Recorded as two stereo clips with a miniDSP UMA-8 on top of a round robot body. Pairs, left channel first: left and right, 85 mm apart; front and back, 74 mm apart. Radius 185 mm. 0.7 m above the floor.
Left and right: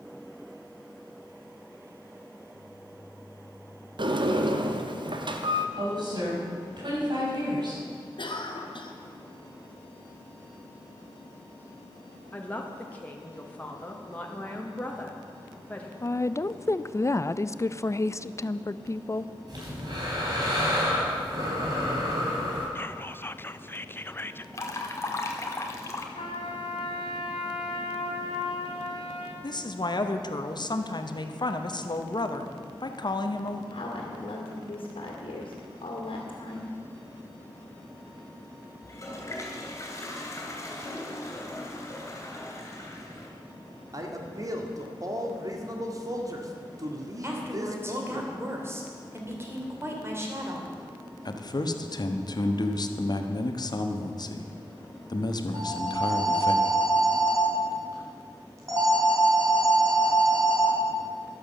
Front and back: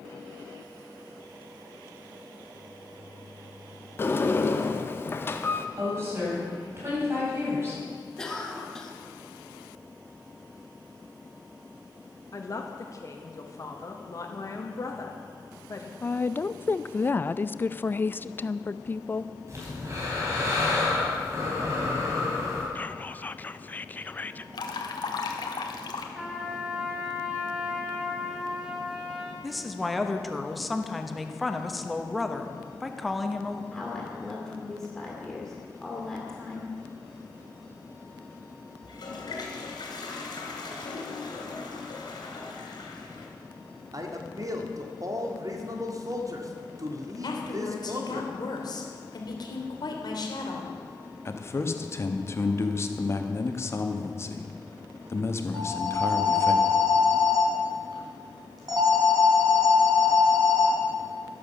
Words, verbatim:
Oh, sir, twenty-five years. I loved the king, your father, like my own brother, but... I don't think that is good for hasty-tempered people. This is why other turtles sometimes make fun of a slow brother by calling him a... How I've loved these five years, all that time. I appeal to all reasonable soldiers to leave Afterwards, this country. He got worse and became quite my shadow. At the first attempt to induce the magnetic somnolency, the mesmerist entirely failed.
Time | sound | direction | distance
4.0 | a sliding door | 60° right | 1.0 m
5.8 | a woman speaking | 125° right | 6.5 m
8.2 | a cough | 80° left | 1.7 m
12.3 | a man speaking | 20° left | 1.6 m
16.0 | a woman speaking | 50° left | 0.6 m
19.5 | breathing | 130° right | 4 m
22.8 | whispering | 45° left | 0.7 m
24.5 | dripping | 30° left | 1.0 m
26.1 | a trumpet | 100° left | 2 m
29.4 | a woman speaking | 90° left | 1.3 m
33.7 | a woman speaking | 90° left | 2 m
38.8 | a toilet flushing | 30° left | 2.5 m
43.9 | a man speaking | 140° right | 1.9 m
47.2 | a woman speaking | 30° right | 3 m
51.2 | a man speaking | 55° left | 1.2 m
55.5 | a phone ringing | 145° right | 4 m